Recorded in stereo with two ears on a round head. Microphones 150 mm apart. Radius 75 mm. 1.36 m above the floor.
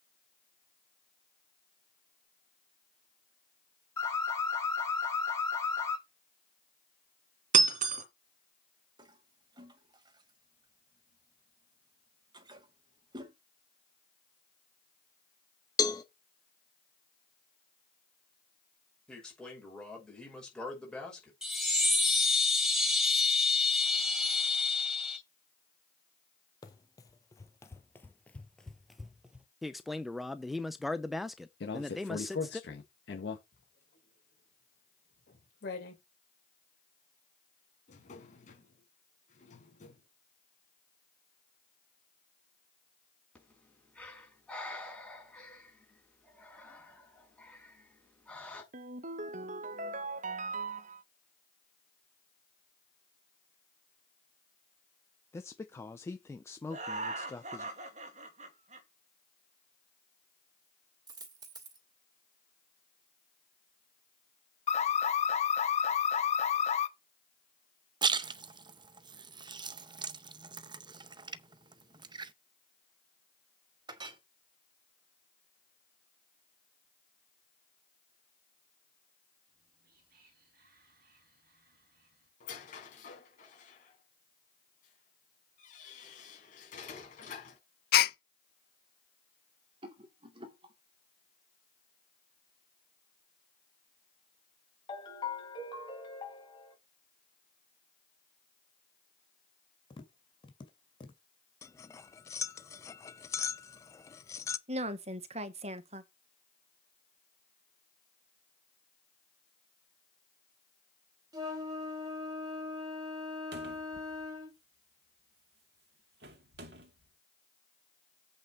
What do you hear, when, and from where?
4.0 s an alarm: 15° left (ahead or behind), 4.5 m
7.5 s breaking glass: 50° right (ahead or behind), 2.5 m
9.0 s a toilet flushing: 25° right (ahead or behind), 1.7 m
15.8 s a cowbell: 20° left (ahead or behind), 1.0 m
19.1 s a man speaking: 5° left (ahead or behind), 5.5 m
21.4 s a chime: centre (ahead or behind), 2 m
26.6 s running footsteps: 25° left (ahead or behind), 1.9 m; by 29.5 s 5° right (ahead or behind), 1.5 m
29.6 s a man speaking: centre (ahead or behind), 0.5 m
31.6 s a man speaking: 70° left (ahead or behind), 1.9 m
33.5 s writing: 65° left (ahead or behind), 3.5 m
37.9 s a drawer: 45° left (ahead or behind), 4 m
43.4 s breathing: 5° left (ahead or behind), 5.5 m
48.7 s a ringtone: 45° right (ahead or behind), 0.7 m
55.3 s a man speaking: 15° left (ahead or behind), 0.7 m
56.7 s laughter: 45° right (ahead or behind), 2.5 m
61.1 s a dropped coin: 25° right (ahead or behind), 2 m
64.7 s an alarm: 40° left (ahead or behind), 1.1 m
68.0 s a splash: 25° right (ahead or behind), 0.6 m
73.9 s a clink: 25° right (ahead or behind), 1.6 m
79.5 s whispering: 60° right (ahead or behind), 2.5 m
82.4 s a squeak: 50° left (ahead or behind), 4.5 m
87.9 s a gasp: 60° left (ahead or behind), 0.7 m
89.8 s a rattle: 35° right (ahead or behind), 2.5 m
94.9 s a ringtone: 25° left (ahead or behind), 5 m
99.9 s tapping: 30° left (ahead or behind), 2 m
101.6 s cutlery clinking: 15° left (ahead or behind), 0.5 m
104.7 s a woman speaking: 40° right (ahead or behind), 1.4 m
111.3 s a flute: 25° right (ahead or behind), 3 m
113.5 s a cupboard door: 65° right (ahead or behind), 1.8 m